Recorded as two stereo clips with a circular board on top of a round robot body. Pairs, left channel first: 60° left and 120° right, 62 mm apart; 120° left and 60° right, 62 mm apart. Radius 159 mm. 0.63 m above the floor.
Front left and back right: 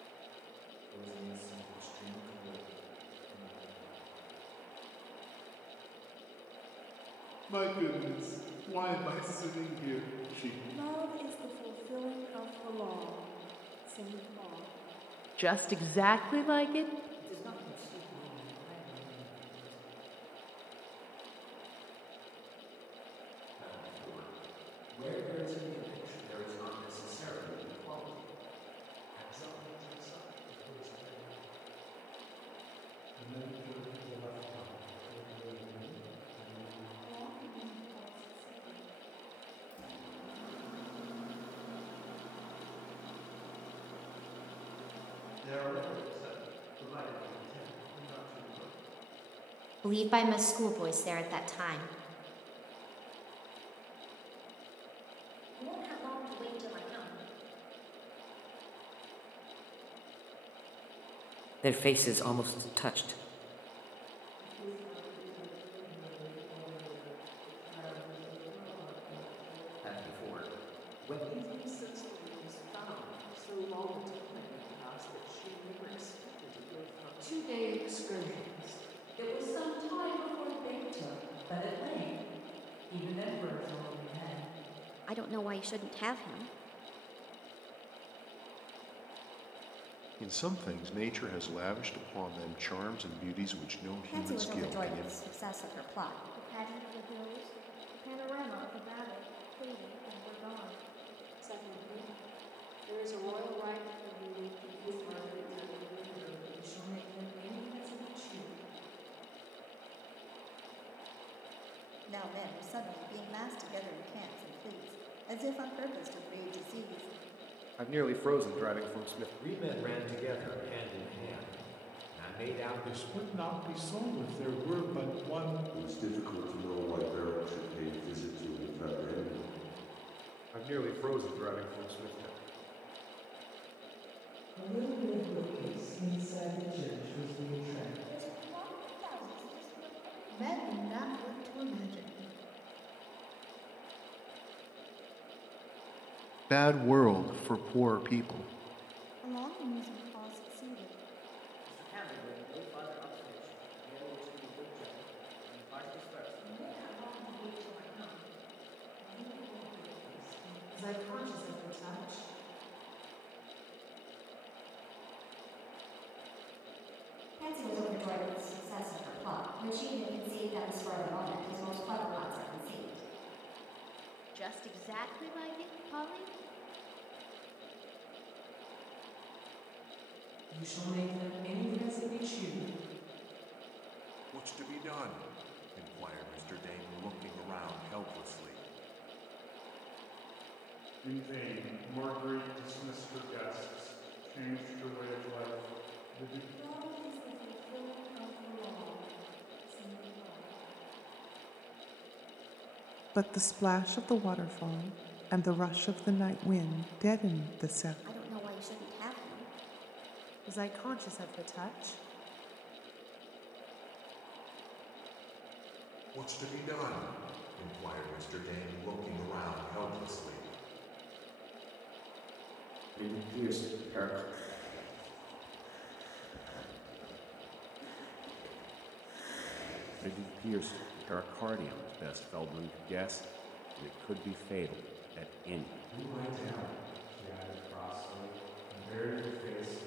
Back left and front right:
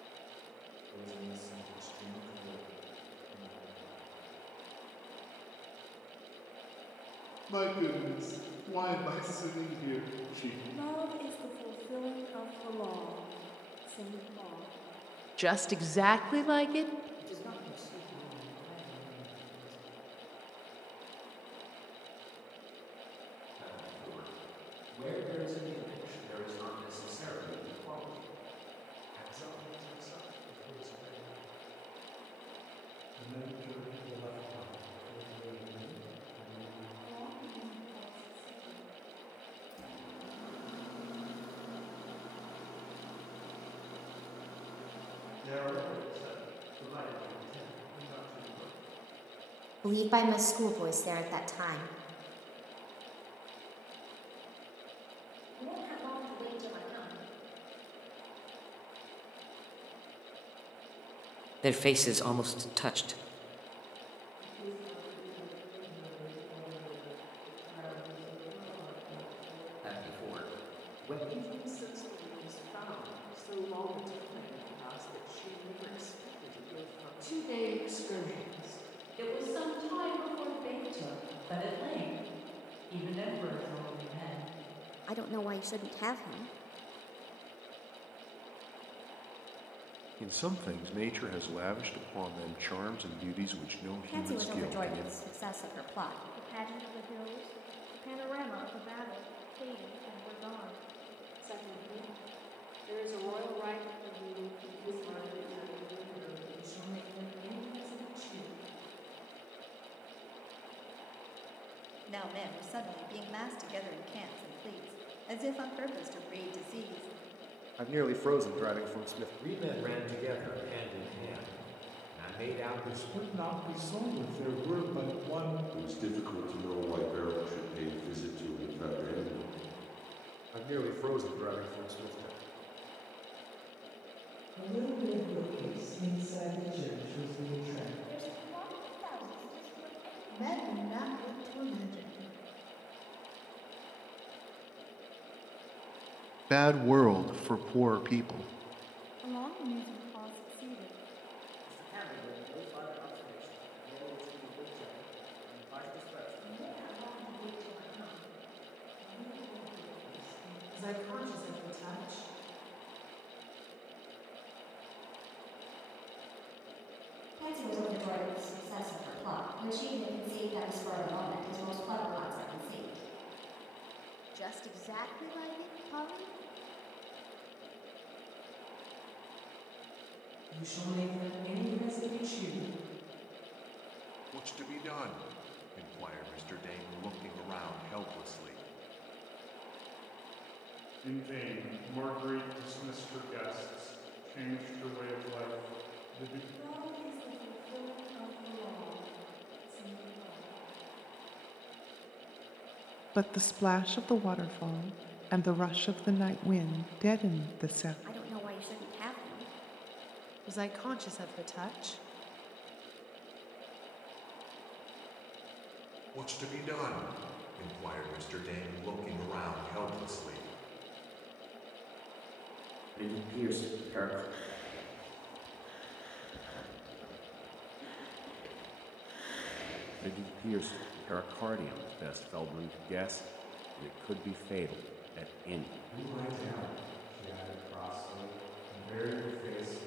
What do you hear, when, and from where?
0.9 s a man speaking: 65° right, 3 m
7.5 s a man speaking: 110° left, 1.9 m
10.7 s a woman speaking: straight behind, 2 m
15.4 s a woman speaking: 35° left, 0.7 m
17.2 s a man speaking: 120° left, 2.5 m
23.6 s a man speaking: 10° left, 6 m
29.3 s a man speaking: 30° left, 4.5 m
33.2 s a man speaking: straight ahead, 5 m
37.0 s a woman speaking: straight ahead, 5 m
39.7 s a microwave: 125° left, 3 m
45.4 s a man speaking: 35° right, 7 m
49.8 s a woman speaking: 45° right, 0.9 m
55.5 s a woman speaking: 40° right, 4 m
61.6 s a man speaking: 20° left, 0.9 m
64.4 s a woman speaking: 15° left, 5 m
69.8 s a man speaking: 5° left, 3 m
71.3 s a woman speaking: 85° left, 2.5 m
77.2 s a woman speaking: 170° left, 2.5 m
79.2 s a woman speaking: 15° left, 3 m
85.1 s a woman speaking: 135° left, 0.7 m
90.2 s a man speaking: 10° right, 0.9 m
94.1 s a woman speaking: 80° left, 1.5 m
96.4 s a woman speaking: 130° right, 1.2 m
101.4 s a woman speaking: 125° right, 2.5 m
104.6 s a woman speaking: 5° left, 6.5 m
106.5 s a woman speaking: 40° right, 5 m
112.1 s a woman speaking: 140° right, 1.7 m
117.8 s a man speaking: 70° right, 1.0 m
119.4 s a man speaking: straight ahead, 2.5 m
122.8 s a man speaking: 35° right, 2.5 m
125.7 s a man speaking: 40° left, 2.0 m
130.5 s a man speaking: 55° right, 2.0 m
134.6 s a woman speaking: 30° right, 6 m
138.1 s a woman speaking: 170° right, 3.5 m
140.3 s a woman speaking: 155° left, 3 m
146.5 s a man speaking: 5° left, 0.7 m
149.2 s a woman speaking: 55° left, 1.2 m
151.7 s a man speaking: 15° right, 2.5 m
156.4 s a woman speaking: 30° right, 5 m
159.0 s a woman speaking: 5° left, 6 m
160.7 s a woman speaking: straight ahead, 3.5 m
167.4 s a woman speaking: 55° right, 5 m
174.3 s a woman speaking: 130° left, 1.4 m
180.5 s a woman speaking: 25° right, 7 m
184.3 s a man speaking: 170° right, 1.5 m
191.0 s a man speaking: 30° left, 2.5 m
196.5 s a woman speaking: 20° left, 5 m
203.2 s a woman speaking: 60° left, 0.6 m
208.1 s a woman speaking: 125° right, 1.3 m
210.5 s a woman speaking: 20° left, 0.8 m
216.1 s a man speaking: 35° left, 2.5 m
223.0 s a man speaking: 110° right, 2.5 m
224.3 s whispering: 50° left, 1.1 m
230.0 s a man speaking: 90° right, 0.7 m
235.9 s a man speaking: 15° right, 7 m